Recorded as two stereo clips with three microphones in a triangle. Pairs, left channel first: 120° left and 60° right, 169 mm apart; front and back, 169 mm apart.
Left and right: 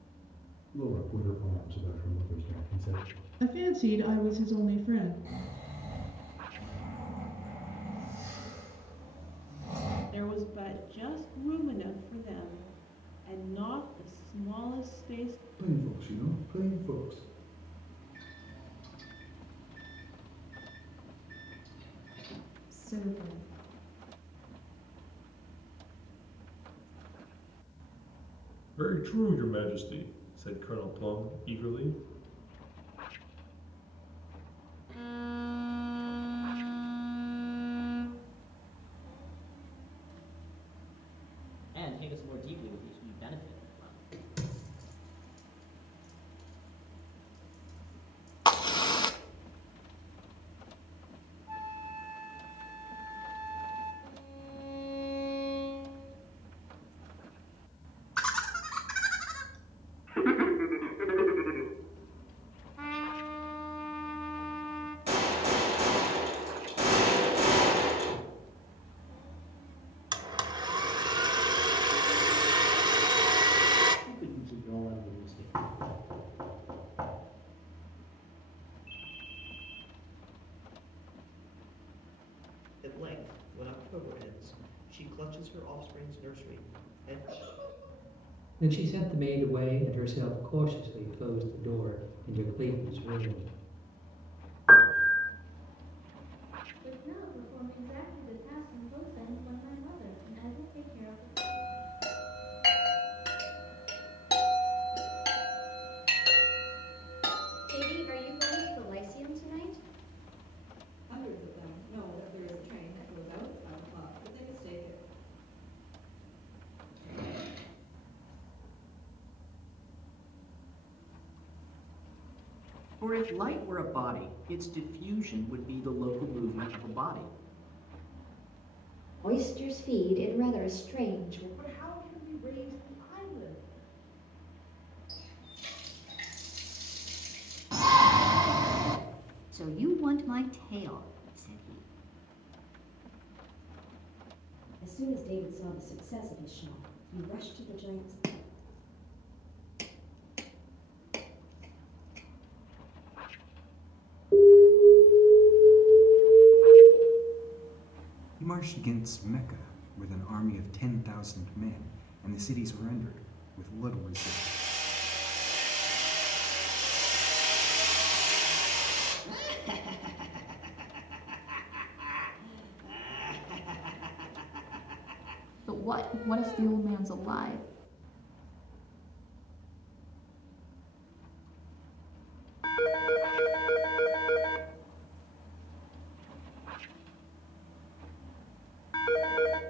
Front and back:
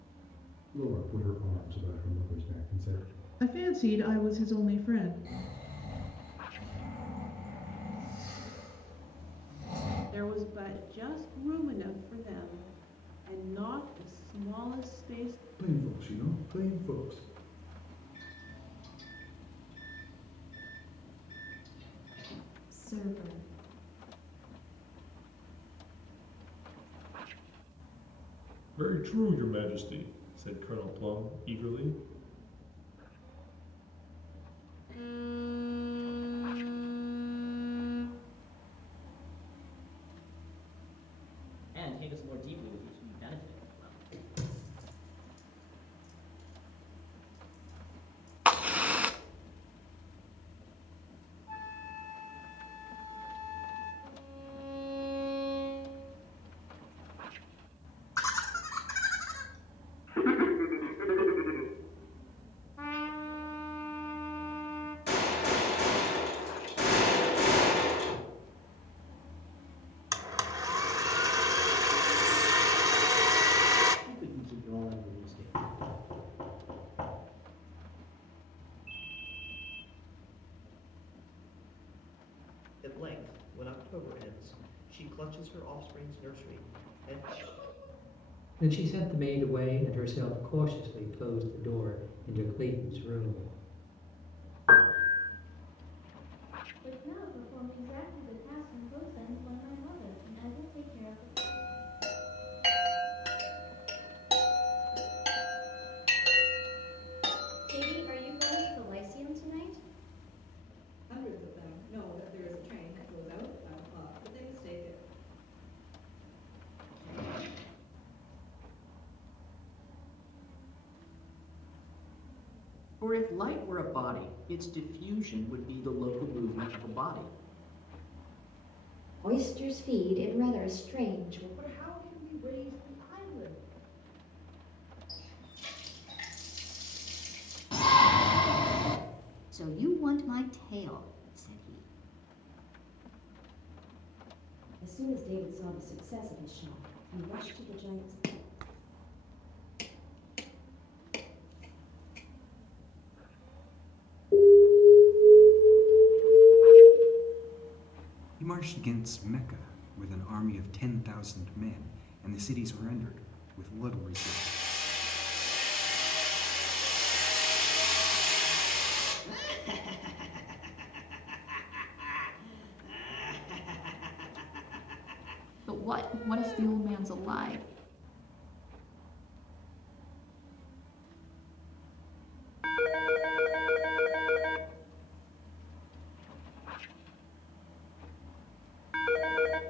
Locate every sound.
0.7 s a man speaking: 100° left, 2 m; by 3.1 s 135° left, 3 m
3.4 s a woman speaking: 65° right, 2.0 m
5.2 s snoring: 15° left, 4.5 m
10.1 s a woman speaking: 125° left, 1.4 m
15.6 s a man speaking: 25° right, 1.8 m
18.0 s a microwave: 40° left, 3.5 m
22.7 s a woman speaking: 65° left, 1.5 m
28.8 s a man speaking: 160° left, 1.6 m
34.9 s a violin: 30° left, 1.0 m
41.7 s a man speaking: 65° left, 2.0 m
44.1 s a crack: 30° left, 3.5 m
48.5 s a crack: 110° left, 0.5 m
51.5 s a flute: 15° right, 1.7 m
54.0 s a violin: 115° left, 2.0 m
58.2 s laughter: 45° left, 1.0 m
62.8 s a trumpet: 40° left, 1.1 m
65.1 s a gunshot: 10° right, 3.5 m
70.1 s a blender: 115° right, 0.5 m
74.1 s a man speaking: 120° left, 2 m
75.5 s knocking: straight ahead, 1.5 m
78.9 s a ringtone: 40° right, 3 m
82.8 s a man speaking: 30° right, 2.5 m
87.3 s a giggle: 20° right, 3.5 m
88.6 s a man speaking: 25° right, 2 m
94.7 s a piano: 150° right, 0.7 m
96.8 s a woman speaking: 40° right, 2.5 m
101.4 s a chime: 125° left, 2.5 m
107.7 s a woman speaking: 140° left, 2.5 m
111.1 s a woman speaking: 10° right, 3 m
117.0 s a drawer: 40° right, 2.5 m
123.0 s a man speaking: 10° right, 1.5 m
129.2 s a woman speaking: 130° left, 3 m
131.6 s a woman speaking: 120° left, 4.5 m
135.1 s a running tap: 35° right, 4 m
137.7 s a shout: 15° right, 1.2 m
139.5 s a woman speaking: 5° right, 1.2 m
144.8 s a woman speaking: 120° left, 3 m
148.2 s chopping: 15° left, 0.8 m
154.3 s an alarm: 45° left, 4.5 m
158.4 s a man speaking: 90° left, 1.1 m
164.2 s hammering: 20° right, 2.5 m
169.2 s laughter: 15° right, 2.0 m
175.7 s a woman speaking: 90° left, 1.0 m
182.6 s a phone ringing: 100° left, 0.6 m